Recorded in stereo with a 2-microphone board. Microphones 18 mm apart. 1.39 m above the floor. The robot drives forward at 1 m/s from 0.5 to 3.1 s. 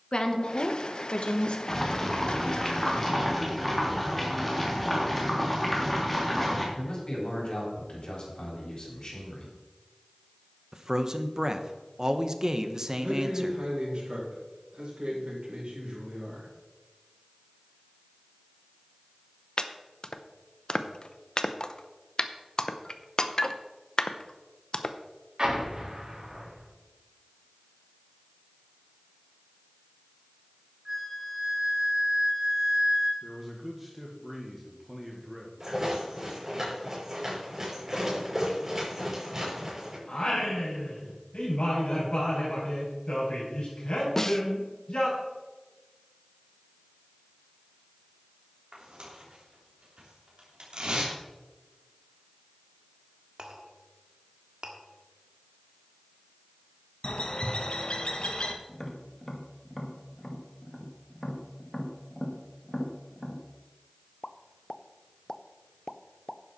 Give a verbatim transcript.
Grandmother, Virginia's cat. There must be a large output to justify the use of machinery. The frozen breath always gave the same Hydrate answer. highly instructive, as great victories usually are. There was a good stiff breeze and plenty of drift. Ehi, in mani dal padre baguetto bin ich Captain. Ja.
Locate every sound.
0.1 s a woman speaking: 60° left (ahead or behind), 1.6 m; by 1.6 s 80° left, 1.4 m
1.7 s boiling: 15° left (ahead or behind), 1.5 m; by 6.7 s 10° left (ahead or behind), 3 m
6.8 s a man speaking: 55° left (ahead or behind), 5 m
10.7 s a man speaking: 35° right (ahead or behind), 1.0 m
12.9 s a man speaking: 85° right, 6.5 m
19.6 s chopping: 45° left (ahead or behind), 0.7 m
25.4 s an explosion: 40° right (ahead or behind), 3.5 m
30.9 s a flute: 25° right (ahead or behind), 5 m
33.2 s a man speaking: 15° right (ahead or behind), 1.6 m
35.6 s a rattle: 30° right (ahead or behind), 7 m
40.1 s singing: 70° left (ahead or behind), 5.5 m
44.2 s a snare drum: 25° left (ahead or behind), 0.6 m
48.7 s tearing paper: 70° right (ahead or behind), 3.5 m
53.4 s a clink: 55° right (ahead or behind), 1.7 m
57.0 s a bird: 70° left (ahead or behind), 1.4 m
58.7 s tapping: 30° left (ahead or behind), 1.9 m
64.2 s a pop: 35° left (ahead or behind), 0.6 m